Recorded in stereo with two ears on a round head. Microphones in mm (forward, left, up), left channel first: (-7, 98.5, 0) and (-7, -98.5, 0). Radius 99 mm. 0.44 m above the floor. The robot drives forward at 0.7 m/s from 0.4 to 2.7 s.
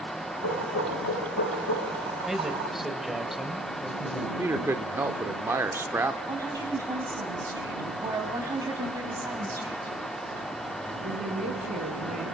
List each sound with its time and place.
0.4 s knocking: 65° left (ahead or behind), 8.5 m; by 1.9 s 60° left (ahead or behind), 9 m
2.2 s a man speaking: centre (ahead or behind), 2 m
4.4 s a man speaking: 10° right (ahead or behind), 0.8 m
6.3 s a woman speaking: 15° right (ahead or behind), 3 m
11.0 s a woman speaking: 40° right (ahead or behind), 8 m